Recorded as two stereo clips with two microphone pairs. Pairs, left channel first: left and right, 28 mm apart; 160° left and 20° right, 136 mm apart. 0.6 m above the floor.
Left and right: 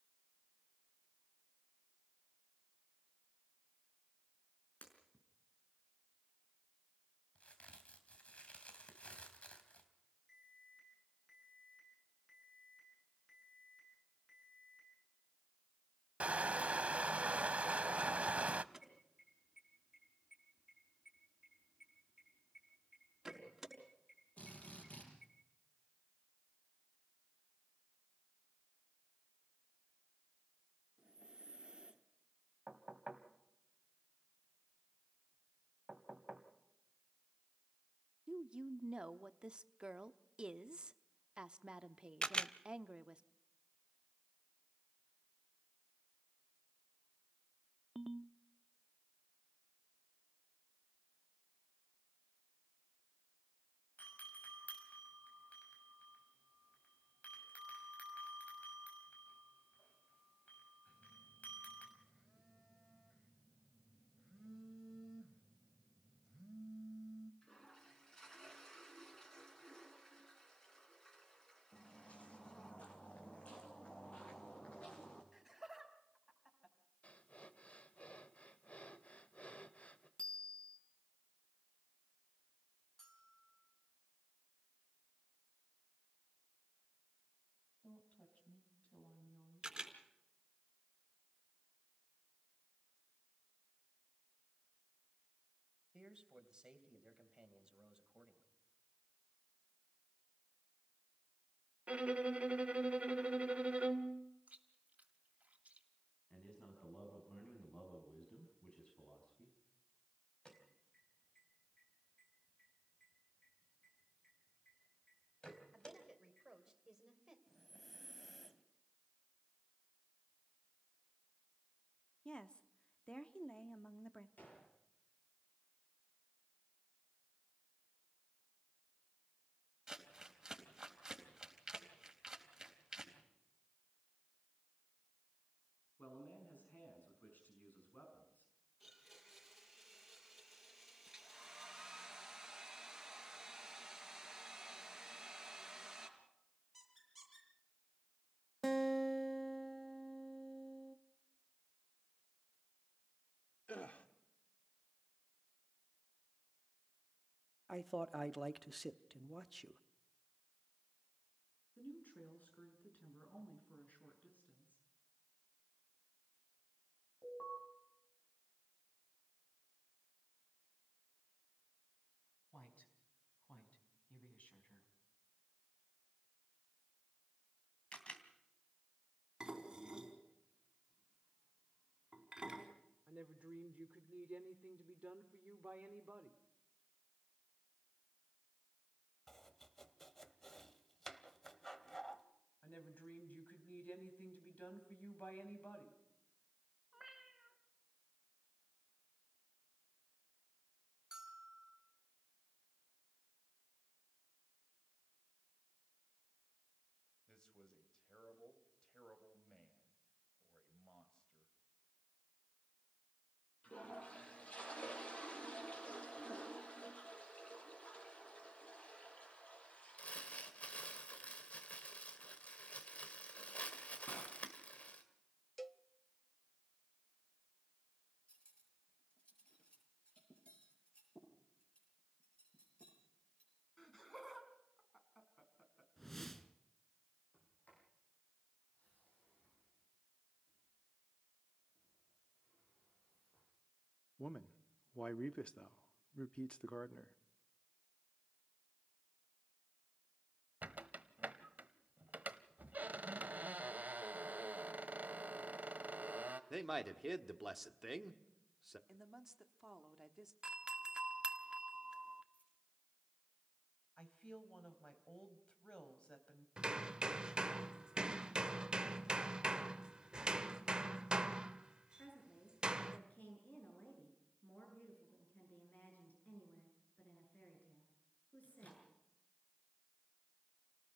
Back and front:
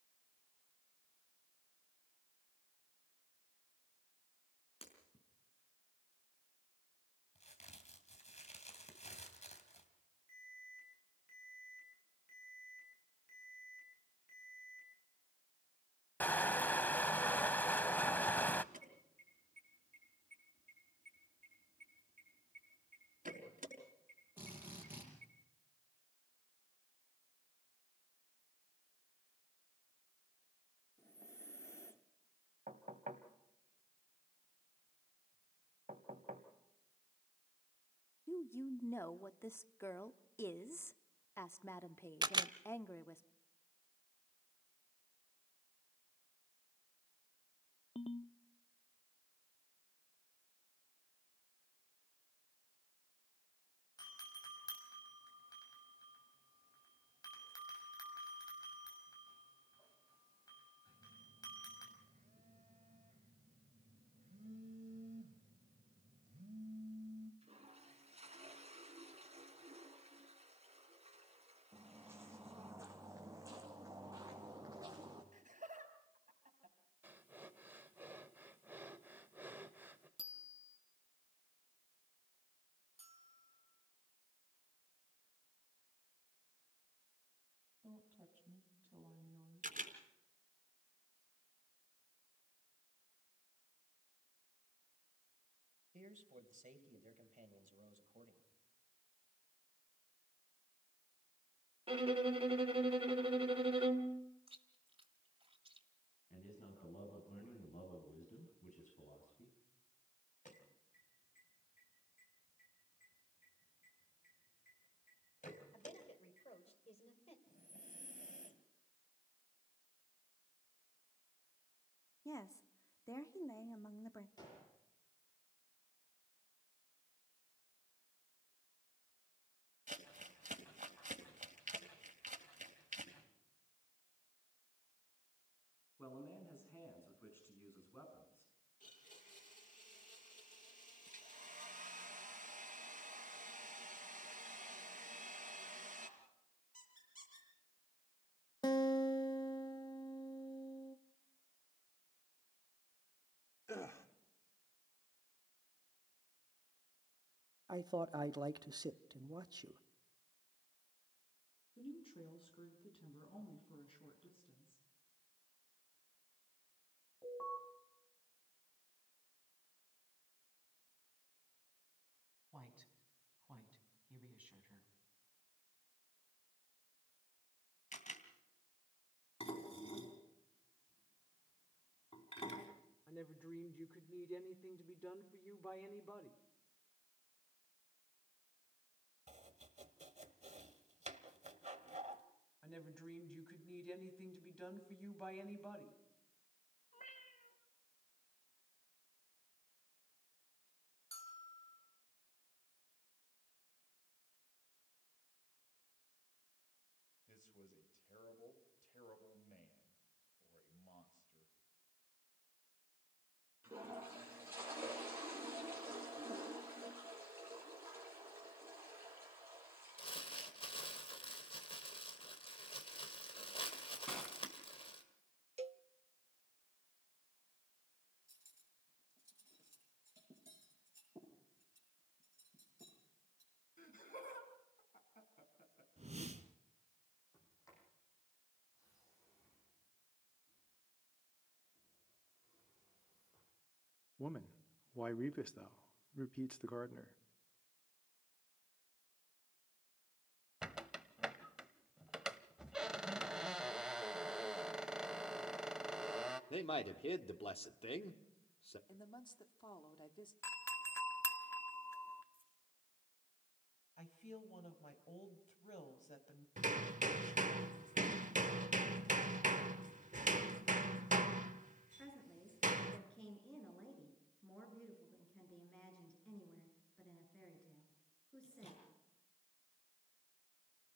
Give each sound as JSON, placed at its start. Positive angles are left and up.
{"t": 4.8, "sound": "breaking glass", "azimuth_deg": 120, "distance_m": 5.0}
{"t": 7.3, "sound": "a crack", "azimuth_deg": 130, "distance_m": 3.0}
{"t": 10.3, "sound": "an alarm", "azimuth_deg": 170, "distance_m": 10.0}
{"t": 16.2, "sound": "crushing", "azimuth_deg": -120, "distance_m": 0.7}
{"t": 18.7, "sound": "an alarm", "azimuth_deg": -15, "distance_m": 5.0}
{"t": 24.4, "sound": "a drill", "azimuth_deg": 55, "distance_m": 7.5}
{"t": 31.0, "sound": "breathing", "azimuth_deg": -135, "distance_m": 1.5}
{"t": 32.7, "sound": "knocking", "azimuth_deg": -30, "distance_m": 2.5}
{"t": 38.3, "sound": "a woman speaking", "azimuth_deg": -130, "distance_m": 0.8}
{"t": 42.2, "sound": "a camera shutter", "azimuth_deg": 35, "distance_m": 0.8}
{"t": 48.0, "sound": "a ringtone", "azimuth_deg": -170, "distance_m": 0.5}
{"t": 54.0, "sound": "a doorbell", "azimuth_deg": 100, "distance_m": 6.0}
{"t": 60.9, "sound": "a phone buzzing", "azimuth_deg": 0, "distance_m": 2.5}
{"t": 67.4, "sound": "a toilet flushing", "azimuth_deg": 20, "distance_m": 4.5}
{"t": 71.7, "sound": "footsteps", "azimuth_deg": 55, "distance_m": 2.0}
{"t": 75.3, "sound": "laughter", "azimuth_deg": -10, "distance_m": 5.5}
{"t": 77.0, "sound": "breathing", "azimuth_deg": 55, "distance_m": 1.1}
{"t": 80.2, "sound": "a bicycle bell", "azimuth_deg": 35, "distance_m": 3.5}
{"t": 83.0, "sound": "a bell", "azimuth_deg": 15, "distance_m": 4.0}
{"t": 87.8, "sound": "a woman speaking", "azimuth_deg": 55, "distance_m": 5.0}
{"t": 89.6, "sound": "a camera shutter", "azimuth_deg": -30, "distance_m": 4.0}
{"t": 95.9, "sound": "a man speaking", "azimuth_deg": -30, "distance_m": 3.0}
{"t": 101.9, "sound": "a violin", "azimuth_deg": -60, "distance_m": 2.5}
{"t": 104.5, "sound": "chewing", "azimuth_deg": -65, "distance_m": 2.5}
{"t": 106.3, "sound": "a man speaking", "azimuth_deg": 140, "distance_m": 5.5}
{"t": 110.5, "sound": "an alarm", "azimuth_deg": 145, "distance_m": 4.5}
{"t": 115.7, "sound": "a woman speaking", "azimuth_deg": -165, "distance_m": 3.0}
{"t": 117.5, "sound": "breathing", "azimuth_deg": 175, "distance_m": 1.5}
{"t": 122.2, "sound": "a woman speaking", "azimuth_deg": 110, "distance_m": 1.0}
{"t": 124.4, "sound": "a gunshot", "azimuth_deg": 100, "distance_m": 7.5}
{"t": 129.9, "sound": "crumpling", "azimuth_deg": -20, "distance_m": 4.0}
{"t": 136.0, "sound": "a man speaking", "azimuth_deg": 85, "distance_m": 6.5}
{"t": 138.8, "sound": "a blender", "azimuth_deg": 180, "distance_m": 8.0}
{"t": 141.1, "sound": "a hair dryer", "azimuth_deg": -15, "distance_m": 4.0}
{"t": 146.7, "sound": "a squeak", "azimuth_deg": 170, "distance_m": 7.0}
{"t": 148.6, "sound": "a guitar", "azimuth_deg": 170, "distance_m": 1.2}
{"t": 153.7, "sound": "a gasp", "azimuth_deg": 95, "distance_m": 1.2}
{"t": 157.7, "sound": "a man speaking", "azimuth_deg": -5, "distance_m": 0.9}
{"t": 161.8, "sound": "a woman speaking", "azimuth_deg": 110, "distance_m": 7.0}
{"t": 167.2, "sound": "an alarm", "azimuth_deg": 80, "distance_m": 7.5}
{"t": 172.5, "sound": "a woman speaking", "azimuth_deg": 60, "distance_m": 4.5}
{"t": 177.9, "sound": "a camera shutter", "azimuth_deg": 135, "distance_m": 2.5}
{"t": 179.4, "sound": "dishes clattering", "azimuth_deg": -155, "distance_m": 4.0}
{"t": 183.1, "sound": "a woman speaking", "azimuth_deg": -125, "distance_m": 1.5}
{"t": 189.3, "sound": "chopping", "azimuth_deg": 10, "distance_m": 1.4}
{"t": 192.6, "sound": "a woman speaking", "azimuth_deg": 75, "distance_m": 4.0}
{"t": 196.9, "sound": "a cat meowing", "azimuth_deg": -175, "distance_m": 2.5}
{"t": 201.1, "sound": "a bell", "azimuth_deg": -160, "distance_m": 5.5}
{"t": 207.3, "sound": "a man speaking", "azimuth_deg": 150, "distance_m": 3.5}
{"t": 213.6, "sound": "a toilet flushing", "azimuth_deg": 50, "distance_m": 6.0}
{"t": 220.0, "sound": "crumpling", "azimuth_deg": 115, "distance_m": 2.0}
{"t": 224.1, "sound": "crushing", "azimuth_deg": 75, "distance_m": 4.0}
{"t": 225.6, "sound": "a cowbell", "azimuth_deg": 5, "distance_m": 0.5}
{"t": 228.3, "sound": "cutlery clinking", "azimuth_deg": 50, "distance_m": 7.0}
{"t": 233.8, "sound": "laughter", "azimuth_deg": 165, "distance_m": 5.0}
{"t": 236.0, "sound": "a whoosh", "azimuth_deg": 10, "distance_m": 1.3}
{"t": 237.3, "sound": "a sliding door", "azimuth_deg": 95, "distance_m": 8.5}
{"t": 244.2, "sound": "a man speaking", "azimuth_deg": 80, "distance_m": 0.7}
{"t": 250.6, "sound": "a squeak", "azimuth_deg": -105, "distance_m": 1.1}
{"t": 256.5, "sound": "a man speaking", "azimuth_deg": -170, "distance_m": 1.4}
{"t": 258.9, "sound": "a woman speaking", "azimuth_deg": -160, "distance_m": 1.5}
{"t": 260.4, "sound": "a doorbell", "azimuth_deg": -135, "distance_m": 1.4}
{"t": 262.3, "sound": "a dropped coin", "azimuth_deg": 55, "distance_m": 10.0}
{"t": 264.0, "sound": "a woman speaking", "azimuth_deg": 135, "distance_m": 3.0}
{"t": 266.6, "sound": "hammering", "azimuth_deg": -35, "distance_m": 1.2}
{"t": 272.0, "sound": "a woman speaking", "azimuth_deg": 75, "distance_m": 7.5}
{"t": 278.4, "sound": "a microwave", "azimuth_deg": 120, "distance_m": 7.0}